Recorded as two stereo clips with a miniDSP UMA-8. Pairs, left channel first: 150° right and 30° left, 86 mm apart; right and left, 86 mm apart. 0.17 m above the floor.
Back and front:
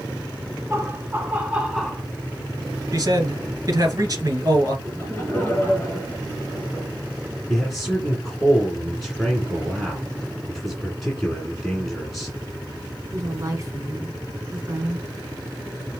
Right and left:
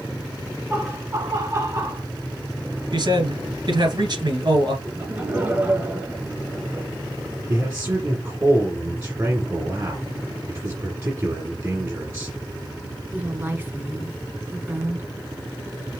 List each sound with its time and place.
0.7 s laughter: 55° left, 1.5 m; by 2.0 s 120° left, 1.8 m
2.9 s a man speaking: 70° left, 2 m
4.8 s laughter: 140° left, 1.5 m
7.5 s a man speaking: 125° left, 1.6 m
13.1 s a woman speaking: 40° left, 1.6 m